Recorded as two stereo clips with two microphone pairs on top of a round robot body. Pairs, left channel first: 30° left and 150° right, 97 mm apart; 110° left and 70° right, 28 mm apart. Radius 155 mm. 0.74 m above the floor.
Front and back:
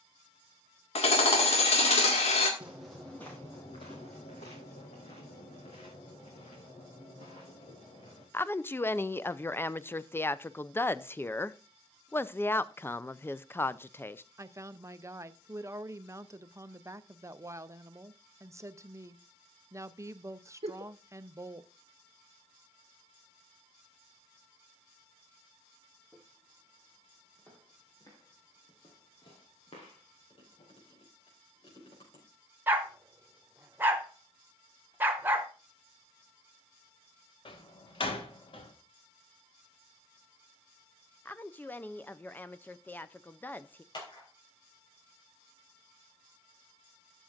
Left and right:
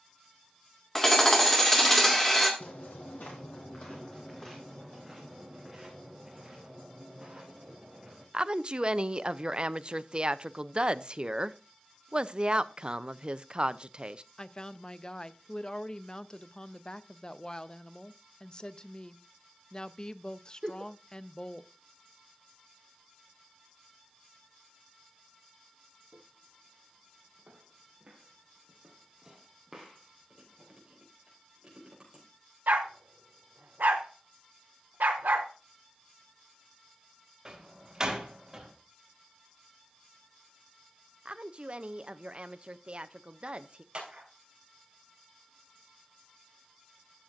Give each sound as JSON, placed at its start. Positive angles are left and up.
{"t": 0.9, "sound": "hammering", "azimuth_deg": 35, "distance_m": 1.9}
{"t": 2.6, "sound": "footsteps", "azimuth_deg": 125, "distance_m": 1.5}
{"t": 8.3, "sound": "a woman speaking", "azimuth_deg": -45, "distance_m": 0.6}
{"t": 14.4, "sound": "a woman speaking", "azimuth_deg": 170, "distance_m": 0.7}
{"t": 20.6, "sound": "a giggle", "azimuth_deg": -120, "distance_m": 0.5}
{"t": 26.1, "sound": "footsteps", "azimuth_deg": -50, "distance_m": 3.5}
{"t": 30.3, "sound": "chewing", "azimuth_deg": 0, "distance_m": 5.5}
{"t": 32.7, "sound": "a dog barking", "azimuth_deg": -70, "distance_m": 0.8}
{"t": 37.5, "sound": "a door slam", "azimuth_deg": 0, "distance_m": 1.6}
{"t": 41.2, "sound": "a woman speaking", "azimuth_deg": -50, "distance_m": 0.6}
{"t": 43.9, "sound": "a clap", "azimuth_deg": -10, "distance_m": 3.5}